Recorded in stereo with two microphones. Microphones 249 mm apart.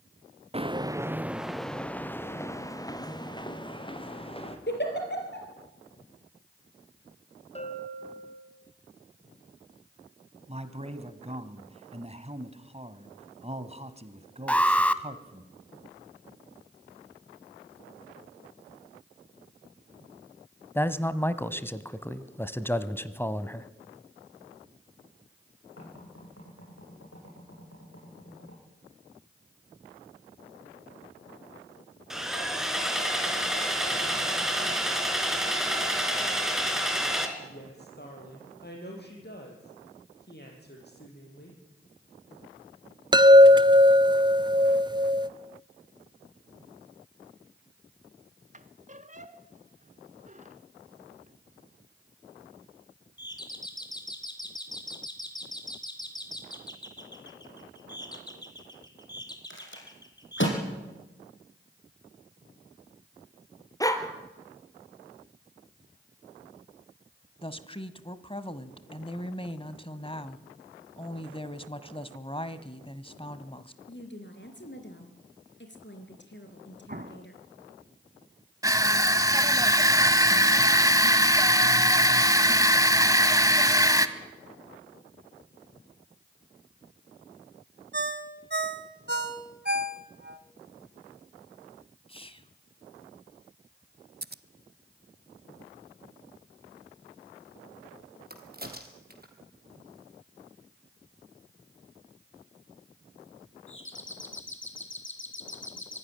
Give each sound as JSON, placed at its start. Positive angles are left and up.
{"t": 0.5, "sound": "footsteps", "side_deg": -25, "distance_m": 1.1}
{"t": 4.7, "sound": "a giggle", "side_deg": 50, "distance_m": 4.5}
{"t": 7.5, "sound": "a bell", "side_deg": 25, "distance_m": 3.0}
{"t": 10.5, "sound": "a man speaking", "side_deg": -25, "distance_m": 1.7}
{"t": 14.5, "sound": "an alarm", "side_deg": 5, "distance_m": 0.9}
{"t": 20.8, "sound": "a man speaking", "side_deg": 10, "distance_m": 1.0}
{"t": 25.8, "sound": "knocking", "side_deg": 75, "distance_m": 9.0}
{"t": 32.1, "sound": "sawing", "side_deg": 0, "distance_m": 3.0}
{"t": 37.4, "sound": "a woman speaking", "side_deg": 45, "distance_m": 7.0}
{"t": 43.1, "sound": "a chime", "side_deg": -20, "distance_m": 0.9}
{"t": 48.5, "sound": "a squeak", "side_deg": -35, "distance_m": 0.9}
{"t": 53.2, "sound": "a doorbell", "side_deg": 15, "distance_m": 2.0}
{"t": 59.5, "sound": "a rattle", "side_deg": 55, "distance_m": 5.5}
{"t": 63.8, "sound": "a dog barking", "side_deg": 15, "distance_m": 1.8}
{"t": 67.4, "sound": "a woman speaking", "side_deg": 25, "distance_m": 1.1}
{"t": 73.9, "sound": "a woman speaking", "side_deg": 50, "distance_m": 3.5}
{"t": 76.9, "sound": "an explosion", "side_deg": -40, "distance_m": 0.8}
{"t": 78.6, "sound": "crushing", "side_deg": -15, "distance_m": 1.1}
{"t": 87.9, "sound": "a ringtone", "side_deg": -45, "distance_m": 1.4}
{"t": 92.1, "sound": "whispering", "side_deg": 25, "distance_m": 1.2}
{"t": 94.2, "sound": "scissors", "side_deg": -45, "distance_m": 0.6}
{"t": 98.3, "sound": "a crack", "side_deg": -40, "distance_m": 2.5}
{"t": 103.7, "sound": "a doorbell", "side_deg": 55, "distance_m": 3.0}